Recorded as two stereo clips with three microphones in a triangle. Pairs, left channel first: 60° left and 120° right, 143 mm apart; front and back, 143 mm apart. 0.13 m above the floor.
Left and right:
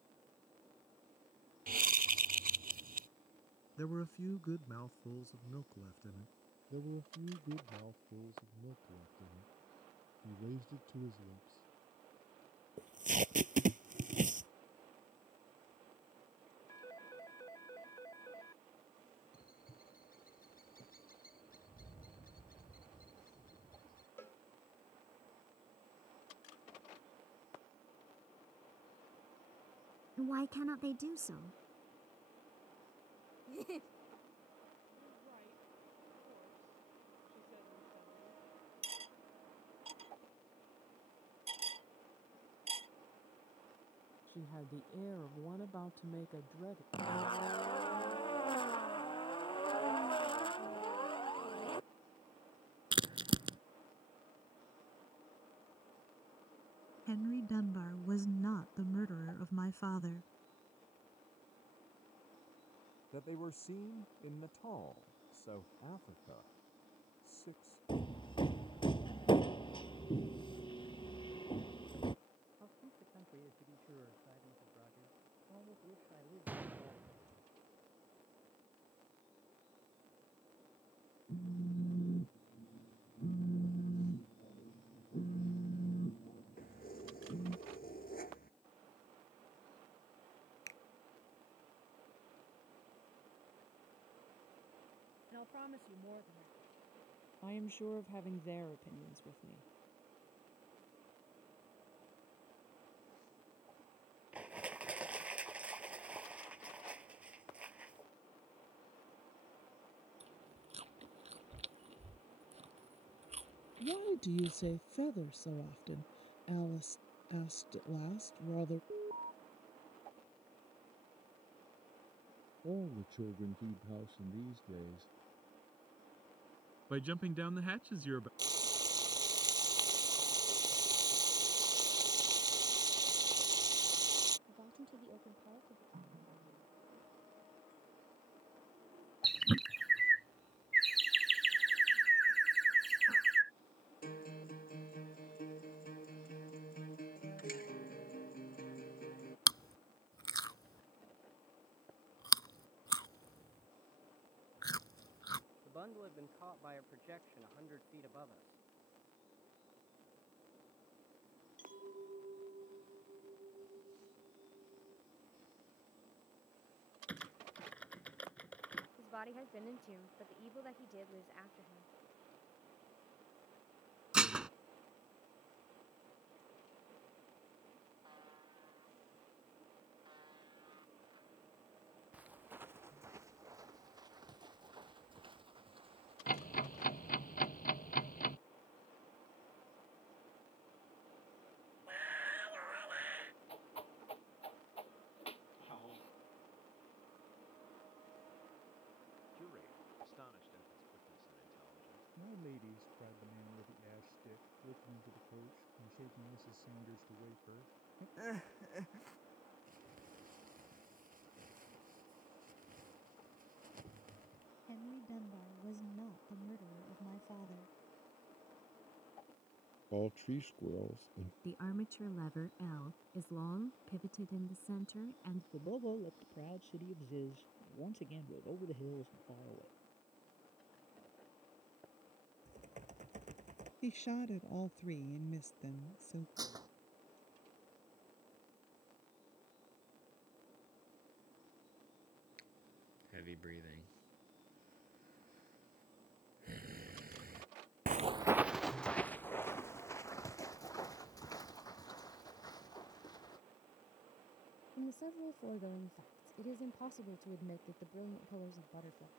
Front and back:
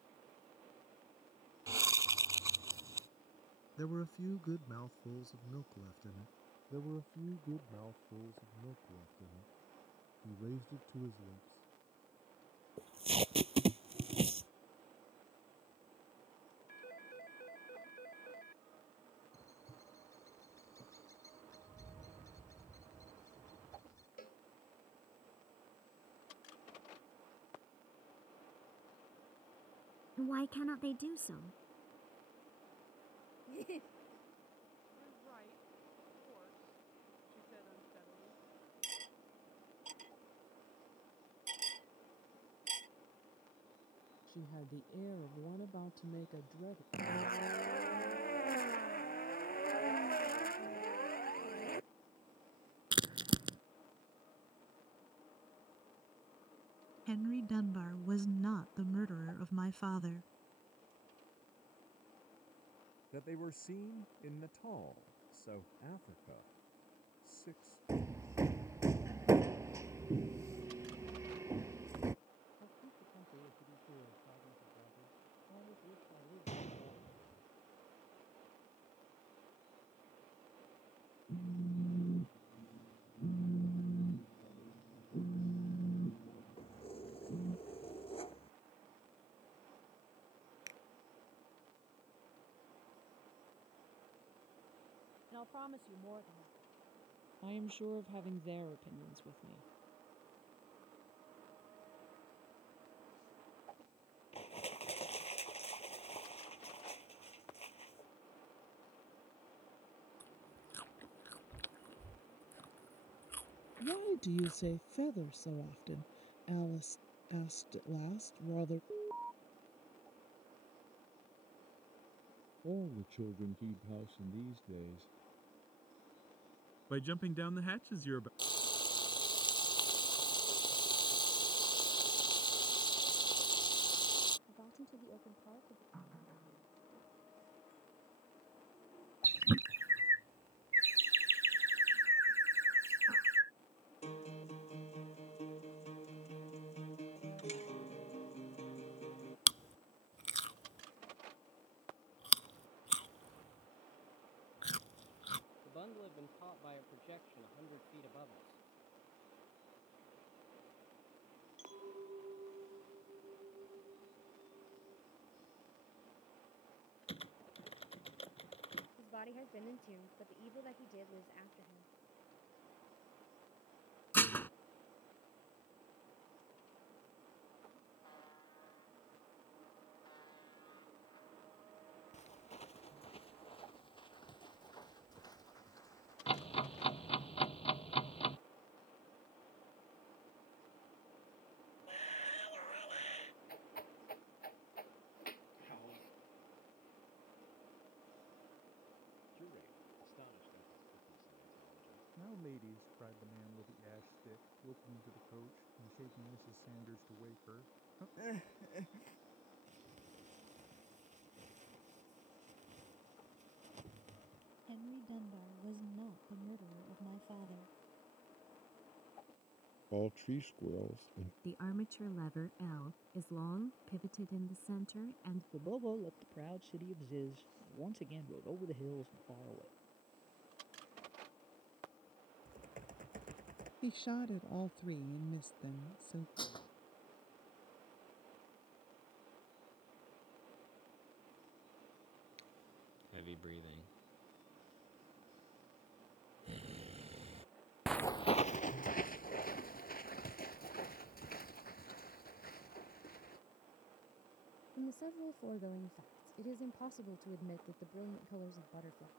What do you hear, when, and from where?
1.7 s a whoosh: 110° right
3.8 s a man speaking: 20° left
6.7 s a man speaking: 110° right
12.8 s tape being pulled: 135° right
16.7 s a phone ringing: 10° right
19.3 s a bird: 70° left
24.2 s a cowbell: 15° right
30.2 s a woman speaking: 65° right
33.5 s a giggle: 30° right
34.9 s a woman speaking: 80° right
38.8 s cutlery clinking: 160° right
44.3 s a woman speaking: 15° right
46.9 s a zipper: 5° left
52.9 s a crack: 150° right
57.1 s a woman speaking: 80° left
63.1 s a man speaking: 10° left
67.9 s hammering: 110° left
72.6 s a man speaking: 45° right
76.5 s a gunshot: 40° right
81.3 s a phone buzzing: 30° left
86.6 s keys jangling: 50° left
90.7 s a finger snap: 120° left
95.3 s a woman speaking: 125° right
97.4 s a woman speaking: 135° left
104.3 s crushing: 40° right
110.2 s chewing: 75° right
113.8 s a woman speaking: 25° left
118.9 s an alarm: 95° right
122.6 s a man speaking: 165° right
126.9 s a man speaking: 55° right
128.4 s frying: 55° right
134.5 s a woman speaking: 70° right
135.9 s a running tap: 85° right
139.2 s a bird: 145° left
144.0 s a guitar: 45° left
149.5 s chewing: 10° left
155.7 s a man speaking: 45° right
161.6 s a clink: 145° right
167.1 s typing on a keyboard: 20° right
169.0 s a woman speaking: 30° right
174.1 s dishes clattering: 45° right
178.0 s a buzzer: 60° right
182.1 s footsteps: 40° right; by 187.1 s 70° right
186.3 s ticking: 45° left
191.9 s a shout: 40° right
193.5 s a whoosh: 10° left
199.3 s a man speaking: 30° right
202.2 s a man speaking: 105° right
208.2 s crying: 30° right
209.7 s crumpling: 145° right
214.7 s a woman speaking: 130° left
219.9 s a man speaking: 30° left
221.4 s a woman speaking: 30° left
225.5 s a man speaking: 90° left
232.4 s typing on a keyboard: 155° right
233.8 s a woman speaking: 45° left
236.4 s dishes clattering: 55° right
242.4 s breathing: 135° right
247.9 s footsteps: 95° right; by 253.4 s 5° right
254.8 s a woman speaking: 30° left